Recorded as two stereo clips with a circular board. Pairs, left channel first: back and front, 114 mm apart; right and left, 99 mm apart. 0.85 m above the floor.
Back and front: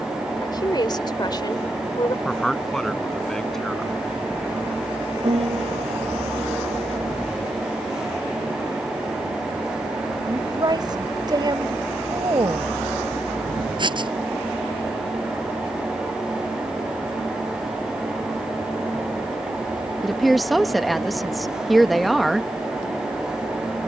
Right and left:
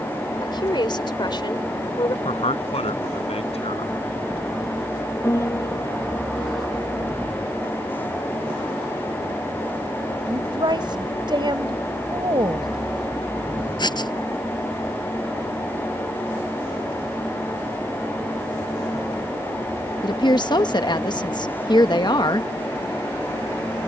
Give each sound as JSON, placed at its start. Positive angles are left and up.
{"t": 0.4, "sound": "a woman speaking", "azimuth_deg": -130}
{"t": 2.2, "sound": "a man speaking", "azimuth_deg": -95}
{"t": 5.2, "sound": "a piano", "azimuth_deg": -30}
{"t": 10.3, "sound": "a woman speaking", "azimuth_deg": 50}
{"t": 13.8, "sound": "writing", "azimuth_deg": -45}
{"t": 20.0, "sound": "a woman speaking", "azimuth_deg": -90}